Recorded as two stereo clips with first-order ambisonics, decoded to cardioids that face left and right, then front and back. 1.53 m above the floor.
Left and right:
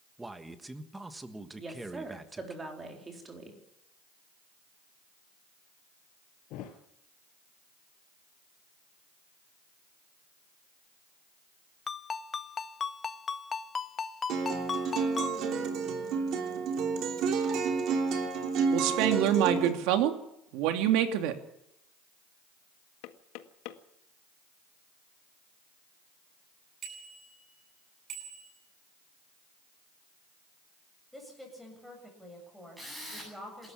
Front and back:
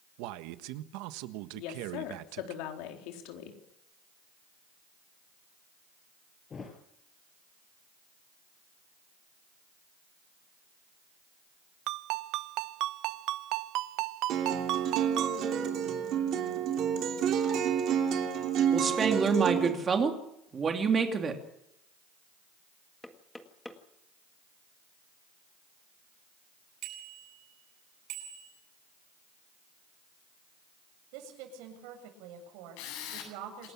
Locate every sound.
0.2 s a man speaking: 170° right, 1.5 m
1.6 s a woman speaking: 15° right, 4 m
6.5 s a thud: 65° left, 3.5 m
11.9 s a ringtone: 160° left, 0.6 m
14.3 s a guitar: 135° right, 3 m
18.7 s a woman speaking: 110° right, 3 m
23.0 s knocking: 85° left, 1.7 m
26.8 s a bicycle bell: 145° right, 10 m
31.1 s a woman speaking: straight behind, 7.5 m
32.8 s a drill: 5° right, 9.5 m